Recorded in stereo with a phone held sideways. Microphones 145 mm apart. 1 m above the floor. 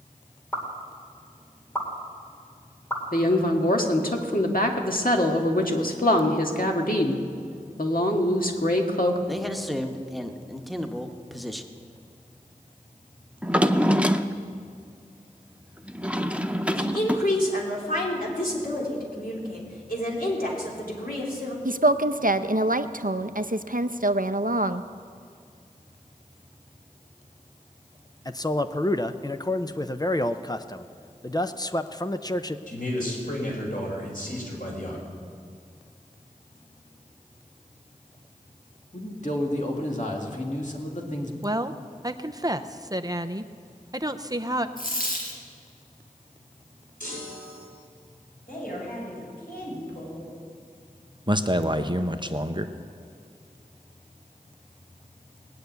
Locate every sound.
0.5 s a pop: 15° left (ahead or behind), 2.5 m
3.1 s a woman speaking: 80° left, 1.6 m
9.3 s a man speaking: centre (ahead or behind), 1.0 m
13.4 s a drawer: 10° right (ahead or behind), 0.5 m
16.8 s a woman speaking: 80° left, 3 m
21.6 s a woman speaking: 70° right (ahead or behind), 0.6 m
28.2 s a man speaking: 25° left (ahead or behind), 0.5 m
32.7 s a man speaking: 70° left (ahead or behind), 4.5 m
38.9 s a man speaking: 55° left (ahead or behind), 2 m
41.4 s a woman speaking: 25° right (ahead or behind), 0.5 m
44.8 s a dropped coin: 75° left (ahead or behind), 3.5 m
47.0 s a chime: 65° left (ahead or behind), 5 m
48.5 s a woman speaking: 80° left, 6 m
51.3 s a man speaking: 30° right (ahead or behind), 0.7 m